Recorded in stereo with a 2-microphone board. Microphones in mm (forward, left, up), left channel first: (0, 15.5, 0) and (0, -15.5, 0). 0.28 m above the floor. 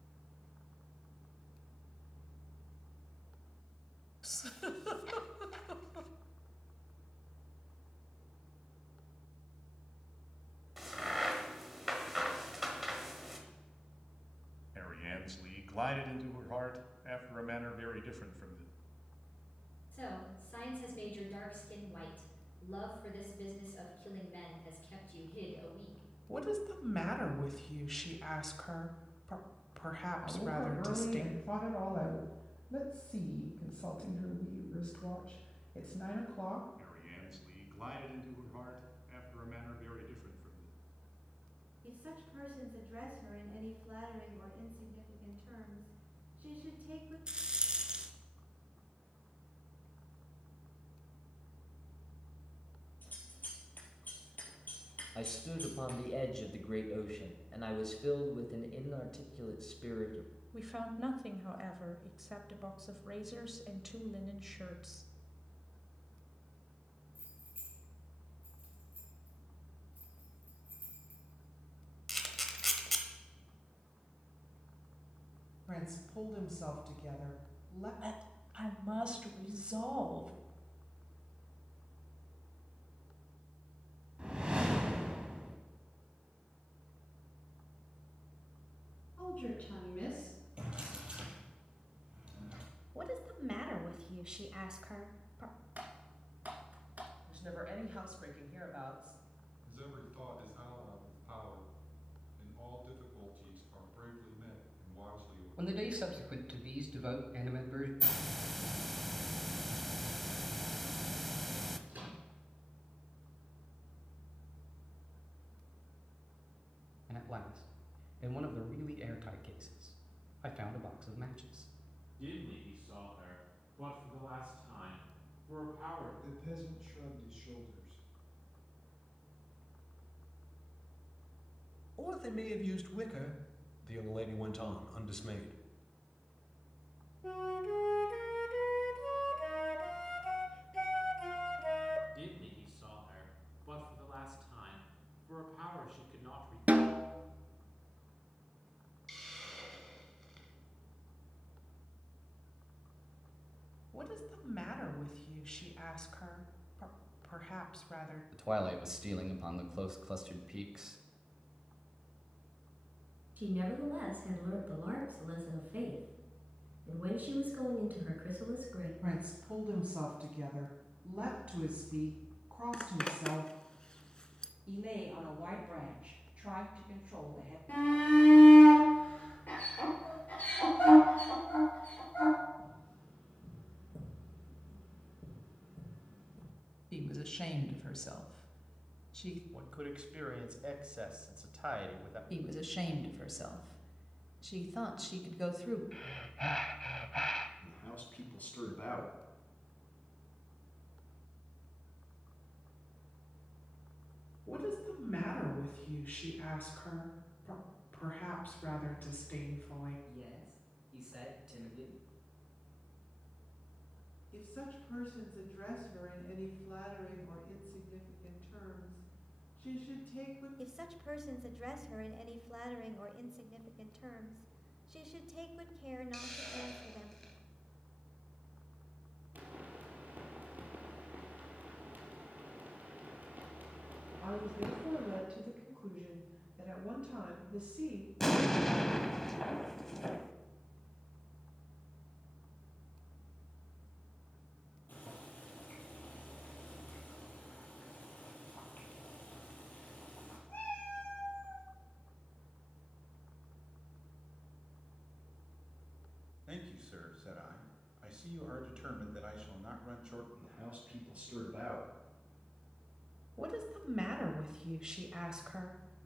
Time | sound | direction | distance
4.2 | a giggle | 10° left (ahead or behind) | 0.7 m
10.8 | a crack | 5° right (ahead or behind) | 1.6 m
14.8 | a man speaking | 5° left (ahead or behind) | 1.2 m
19.9 | a woman speaking | 75° left (ahead or behind) | 5 m
26.3 | a woman speaking | 10° left (ahead or behind) | 1.3 m
30.2 | a woman speaking | 40° left (ahead or behind) | 1.4 m
36.8 | a man speaking | 15° right (ahead or behind) | 2 m
41.8 | a woman speaking | 60° right (ahead or behind) | 4 m
47.3 | a rattle | 30° right (ahead or behind) | 0.7 m
53.0 | scissors | 75° left (ahead or behind) | 2.5 m
55.1 | a man speaking | 15° left (ahead or behind) | 1.0 m
60.5 | a woman speaking | 10° right (ahead or behind) | 0.9 m
67.2 | keys jangling | 55° right (ahead or behind) | 5.5 m
72.1 | a camera shutter | 5° left (ahead or behind) | 1.2 m
75.7 | a woman speaking | 15° left (ahead or behind) | 1.5 m
78.0 | a woman speaking | 35° right (ahead or behind) | 1.5 m
84.2 | a whoosh | 30° right (ahead or behind) | 1.7 m
89.2 | a woman speaking | 50° left (ahead or behind) | 3.5 m
90.6 | a drawer | 35° right (ahead or behind) | 3 m
93.0 | a woman speaking | 30° right (ahead or behind) | 1.0 m
95.8 | typing on a keyboard | 65° right (ahead or behind) | 2 m
97.3 | a woman speaking | 40° right (ahead or behind) | 2.0 m
99.7 | a man speaking | 60° right (ahead or behind) | 3.5 m
105.6 | a man speaking | 40° right (ahead or behind) | 1.5 m
108.0 | a hiss | centre (ahead or behind) | 0.7 m
111.9 | a microwave | 75° right (ahead or behind) | 5 m
117.1 | a man speaking | 35° right (ahead or behind) | 1.4 m
122.2 | a man speaking | 30° right (ahead or behind) | 5 m
126.2 | a man speaking | 15° right (ahead or behind) | 4 m
132.0 | a man speaking | 15° left (ahead or behind) | 1.2 m
137.2 | a flute | 20° left (ahead or behind) | 1.1 m
142.2 | a man speaking | 10° right (ahead or behind) | 2.5 m
146.7 | a snare drum | 60° right (ahead or behind) | 0.9 m
149.1 | a hiss | 10° left (ahead or behind) | 2.0 m
153.9 | a woman speaking | 25° left (ahead or behind) | 1.3 m
158.3 | a man speaking | 20° right (ahead or behind) | 1.0 m
163.4 | a woman speaking | 70° right (ahead or behind) | 3.5 m
169.0 | a woman speaking | 55° right (ahead or behind) | 1.8 m
172.7 | a zipper | 25° left (ahead or behind) | 0.6 m
174.7 | a woman speaking | 40° right (ahead or behind) | 4.5 m
177.7 | a shout | 75° left (ahead or behind) | 5 m
182.6 | tapping | 75° left (ahead or behind) | 4.5 m
186.9 | a woman speaking | 20° left (ahead or behind) | 1.2 m
189.5 | a man speaking | 35° right (ahead or behind) | 1.1 m
192.3 | a woman speaking | 5° right (ahead or behind) | 1.2 m
195.9 | breathing | 20° left (ahead or behind) | 0.7 m
197.6 | a man speaking | 60° left (ahead or behind) | 2.5 m
204.5 | a woman speaking | 75° left (ahead or behind) | 4.5 m
210.1 | a man speaking | 15° right (ahead or behind) | 4 m
214.3 | a woman speaking | 70° left (ahead or behind) | 4 m
220.6 | a woman speaking | 15° right (ahead or behind) | 0.9 m
226.1 | a hiss | 15° left (ahead or behind) | 2.5 m
229.3 | a pop | 75° right (ahead or behind) | 3 m
234.2 | a woman speaking | 35° right (ahead or behind) | 6 m
238.2 | an explosion | 15° left (ahead or behind) | 0.7 m
244.9 | boiling | 80° left | 3 m
250.5 | a cat meowing | 75° left (ahead or behind) | 4 m
256.5 | a man speaking | 30° right (ahead or behind) | 1.4 m
260.4 | a man speaking | 45° right (ahead or behind) | 5 m
263.4 | a woman speaking | 25° right (ahead or behind) | 1.0 m